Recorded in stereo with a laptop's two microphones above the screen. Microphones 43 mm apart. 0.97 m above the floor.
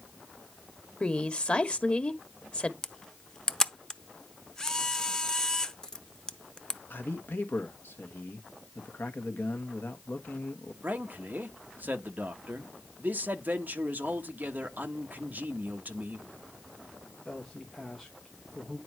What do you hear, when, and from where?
1.0 s a woman speaking: 30° left (ahead or behind), 1.3 m
2.8 s a camera shutter: 15° left (ahead or behind), 0.7 m
6.9 s a man speaking: 55° left (ahead or behind), 1.3 m
10.8 s a man speaking: 45° right (ahead or behind), 1.0 m
17.2 s a man speaking: 5° left (ahead or behind), 1.3 m